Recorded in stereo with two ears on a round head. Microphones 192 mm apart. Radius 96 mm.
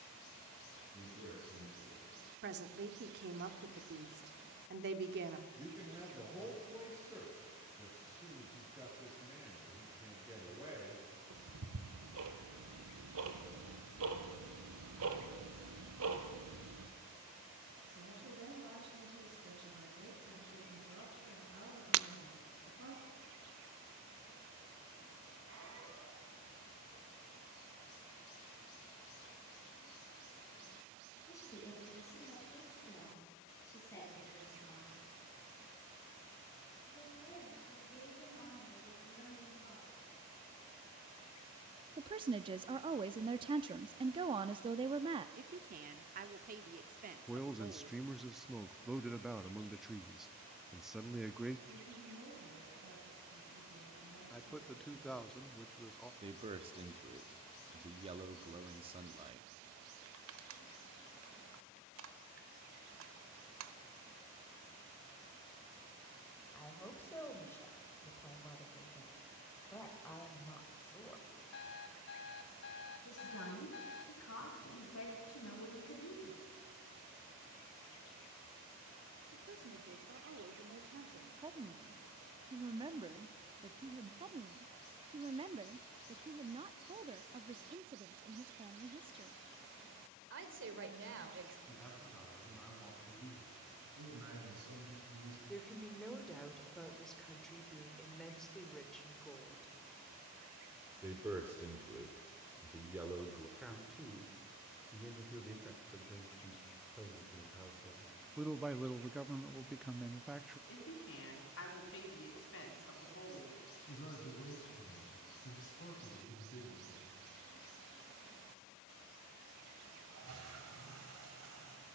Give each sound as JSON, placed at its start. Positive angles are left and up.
{"t": 0.9, "sound": "a man speaking", "side_deg": -25, "distance_m": 6.0}
{"t": 2.4, "sound": "a woman speaking", "side_deg": -50, "distance_m": 1.8}
{"t": 5.5, "sound": "a man speaking", "side_deg": -15, "distance_m": 9.5}
{"t": 11.3, "sound": "ticking", "side_deg": -75, "distance_m": 2.5}
{"t": 17.8, "sound": "a woman speaking", "side_deg": -55, "distance_m": 8.0}
{"t": 21.9, "sound": "breaking glass", "side_deg": -75, "distance_m": 0.6}
{"t": 25.5, "sound": "a squeak", "side_deg": -65, "distance_m": 4.0}
{"t": 31.3, "sound": "a woman speaking", "side_deg": 15, "distance_m": 8.5}
{"t": 36.9, "sound": "a woman speaking", "side_deg": 25, "distance_m": 9.0}
{"t": 42.0, "sound": "a woman speaking", "side_deg": -25, "distance_m": 0.5}
{"t": 45.4, "sound": "a woman speaking", "side_deg": -40, "distance_m": 1.0}
{"t": 47.3, "sound": "a man speaking", "side_deg": 0, "distance_m": 0.5}
{"t": 51.7, "sound": "a woman speaking", "side_deg": -70, "distance_m": 4.5}
{"t": 54.3, "sound": "a man speaking", "side_deg": 5, "distance_m": 0.8}
{"t": 56.2, "sound": "a man speaking", "side_deg": -25, "distance_m": 1.1}
{"t": 60.0, "sound": "crushing", "side_deg": -70, "distance_m": 1.3}
{"t": 66.5, "sound": "a woman speaking", "side_deg": 10, "distance_m": 3.5}
{"t": 71.5, "sound": "an alarm clock", "side_deg": 55, "distance_m": 1.7}
{"t": 73.0, "sound": "a woman speaking", "side_deg": 70, "distance_m": 3.5}
{"t": 79.3, "sound": "a woman speaking", "side_deg": -55, "distance_m": 1.8}
{"t": 81.4, "sound": "a woman speaking", "side_deg": -20, "distance_m": 1.1}
{"t": 84.2, "sound": "a woman speaking", "side_deg": -25, "distance_m": 0.6}
{"t": 90.3, "sound": "a woman speaking", "side_deg": -60, "distance_m": 3.0}
{"t": 91.7, "sound": "a man speaking", "side_deg": 5, "distance_m": 5.0}
{"t": 93.8, "sound": "a man speaking", "side_deg": -85, "distance_m": 8.5}
{"t": 95.5, "sound": "a woman speaking", "side_deg": 5, "distance_m": 2.5}
{"t": 101.0, "sound": "a man speaking", "side_deg": -10, "distance_m": 1.8}
{"t": 103.6, "sound": "a man speaking", "side_deg": 0, "distance_m": 2.5}
{"t": 108.4, "sound": "a man speaking", "side_deg": 0, "distance_m": 0.5}
{"t": 110.7, "sound": "a woman speaking", "side_deg": 60, "distance_m": 4.5}
{"t": 113.9, "sound": "a man speaking", "side_deg": 40, "distance_m": 5.0}
{"t": 120.1, "sound": "a toilet flushing", "side_deg": -70, "distance_m": 4.0}